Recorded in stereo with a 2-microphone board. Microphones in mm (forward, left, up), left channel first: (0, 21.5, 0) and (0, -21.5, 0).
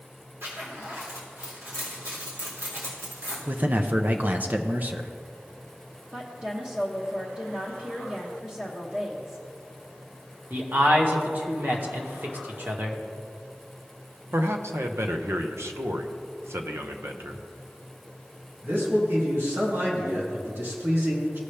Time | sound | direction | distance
0.4 | a zipper | 75° right (ahead or behind) | 3.5 m
3.5 | a man speaking | 40° right (ahead or behind) | 0.6 m
6.1 | a woman speaking | 25° right (ahead or behind) | 0.9 m
10.5 | a man speaking | 45° right (ahead or behind) | 1.4 m
14.3 | a man speaking | 70° right (ahead or behind) | 0.8 m
18.6 | a man speaking | 60° right (ahead or behind) | 2.5 m